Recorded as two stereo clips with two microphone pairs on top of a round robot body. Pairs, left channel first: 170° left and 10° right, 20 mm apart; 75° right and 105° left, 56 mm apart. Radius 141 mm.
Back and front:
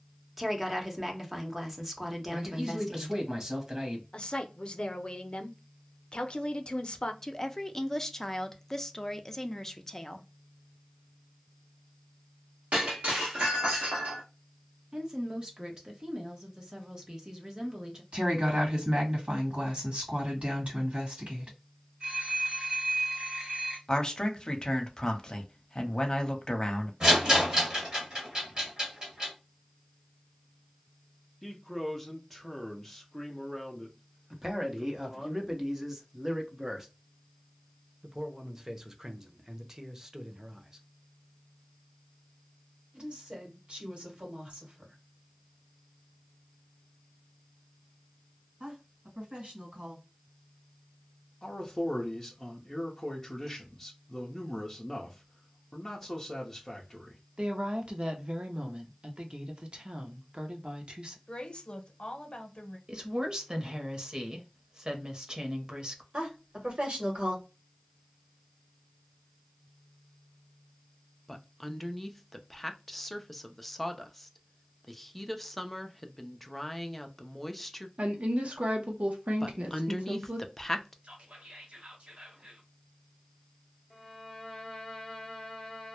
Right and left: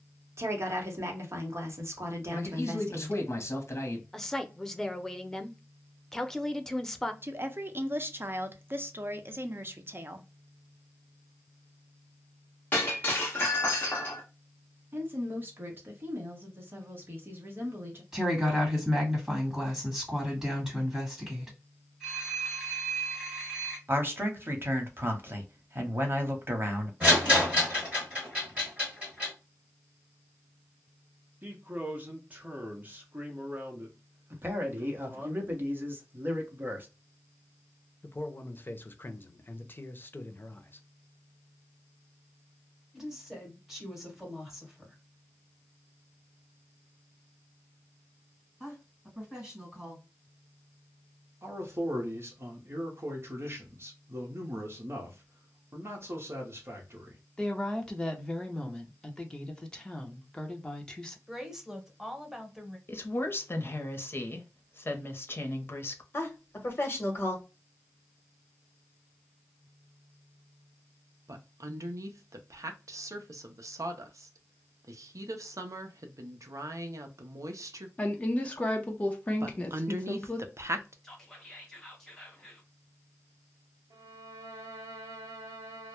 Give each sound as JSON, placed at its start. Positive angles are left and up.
{"t": 0.4, "sound": "a woman speaking", "azimuth_deg": 75, "distance_m": 0.9}
{"t": 2.3, "sound": "a man speaking", "azimuth_deg": -60, "distance_m": 0.9}
{"t": 4.1, "sound": "a woman speaking", "azimuth_deg": -150, "distance_m": 0.6}
{"t": 7.2, "sound": "a woman speaking", "azimuth_deg": 125, "distance_m": 0.6}
{"t": 12.7, "sound": "breaking glass", "azimuth_deg": -10, "distance_m": 0.7}
{"t": 14.9, "sound": "a woman speaking", "azimuth_deg": 55, "distance_m": 0.7}
{"t": 18.1, "sound": "a woman speaking", "azimuth_deg": 25, "distance_m": 1.5}
{"t": 22.0, "sound": "a phone ringing", "azimuth_deg": 20, "distance_m": 1.4}
{"t": 23.9, "sound": "a man speaking", "azimuth_deg": 145, "distance_m": 0.9}
{"t": 27.0, "sound": "a rattle", "azimuth_deg": 45, "distance_m": 1.2}
{"t": 31.4, "sound": "a man speaking", "azimuth_deg": 115, "distance_m": 0.7}
{"t": 34.3, "sound": "a man speaking", "azimuth_deg": 65, "distance_m": 0.9}
{"t": 38.0, "sound": "a man speaking", "azimuth_deg": -70, "distance_m": 0.7}
{"t": 42.9, "sound": "a woman speaking", "azimuth_deg": 20, "distance_m": 1.4}
{"t": 48.6, "sound": "a woman speaking", "azimuth_deg": 30, "distance_m": 1.6}
{"t": 51.4, "sound": "a man speaking", "azimuth_deg": 110, "distance_m": 0.8}
{"t": 57.4, "sound": "a woman speaking", "azimuth_deg": -15, "distance_m": 0.8}
{"t": 61.3, "sound": "a woman speaking", "azimuth_deg": -165, "distance_m": 0.9}
{"t": 62.9, "sound": "a woman speaking", "azimuth_deg": -55, "distance_m": 0.8}
{"t": 66.1, "sound": "a woman speaking", "azimuth_deg": -35, "distance_m": 1.0}
{"t": 71.3, "sound": "a woman speaking", "azimuth_deg": 90, "distance_m": 0.5}
{"t": 78.0, "sound": "a woman speaking", "azimuth_deg": -10, "distance_m": 0.5}
{"t": 79.4, "sound": "a woman speaking", "azimuth_deg": 110, "distance_m": 0.6}
{"t": 81.0, "sound": "whispering", "azimuth_deg": 0, "distance_m": 1.2}
{"t": 83.9, "sound": "a violin", "azimuth_deg": 85, "distance_m": 0.8}